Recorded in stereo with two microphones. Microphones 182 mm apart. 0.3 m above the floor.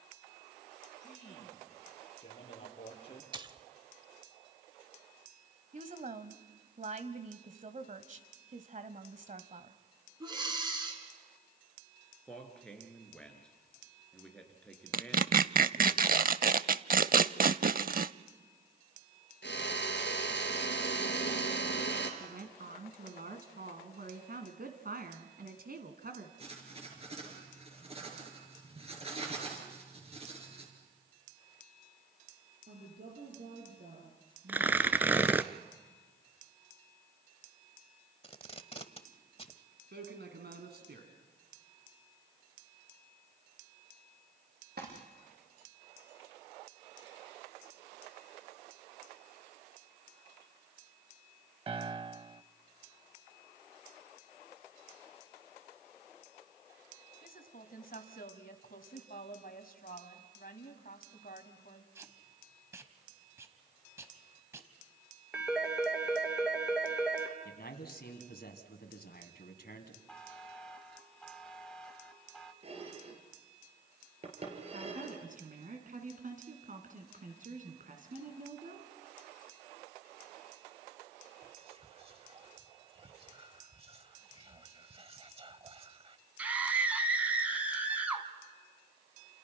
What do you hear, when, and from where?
1.0 s a man speaking: 40° left (ahead or behind), 8 m; by 3.2 s 30° left (ahead or behind), 7.5 m
3.3 s a splash: 25° right (ahead or behind), 0.7 m
5.7 s a woman speaking: 45° right (ahead or behind), 1.6 m
10.2 s breathing: 25° right (ahead or behind), 4 m
12.3 s a man speaking: 5° left (ahead or behind), 4 m
14.9 s tearing paper: 55° right (ahead or behind), 0.6 m
19.4 s a drill: 80° left, 3 m
22.2 s a woman speaking: 55° right (ahead or behind), 2.5 m
26.4 s writing: 35° right (ahead or behind), 6 m
32.7 s a woman speaking: 60° right (ahead or behind), 6.5 m
34.5 s tearing paper: 10° right (ahead or behind), 0.8 m
38.2 s tape being pulled: 35° left (ahead or behind), 1.2 m
39.9 s a man speaking: 65° right (ahead or behind), 3 m
44.8 s crumpling: 60° right (ahead or behind), 8 m
51.7 s a piano: 30° right (ahead or behind), 0.5 m
57.2 s a woman speaking: 55° left (ahead or behind), 2.5 m
62.0 s tape being pulled: 15° right (ahead or behind), 1.5 m
65.3 s a phone ringing: 5° right (ahead or behind), 3.5 m
67.5 s a man speaking: 60° left (ahead or behind), 2.5 m
70.1 s a buzzer: 5° left (ahead or behind), 1.9 m
72.6 s dishes clattering: 35° right (ahead or behind), 3.5 m
74.7 s a woman speaking: 50° right (ahead or behind), 3.5 m
81.4 s whispering: 30° right (ahead or behind), 1.3 m
86.4 s a scream: 10° right (ahead or behind), 2.5 m